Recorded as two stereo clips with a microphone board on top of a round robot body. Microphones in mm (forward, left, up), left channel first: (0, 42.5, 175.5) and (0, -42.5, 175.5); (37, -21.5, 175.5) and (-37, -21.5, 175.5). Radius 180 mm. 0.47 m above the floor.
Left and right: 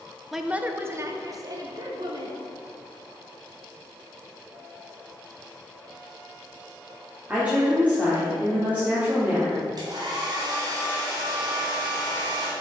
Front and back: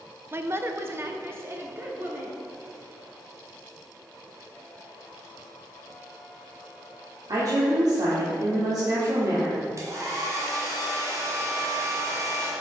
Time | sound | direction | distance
0.3 | a woman speaking | straight behind | 0.7 m
7.3 | a woman speaking | 160° right | 1.8 m
9.8 | a hair dryer | 130° right | 1.7 m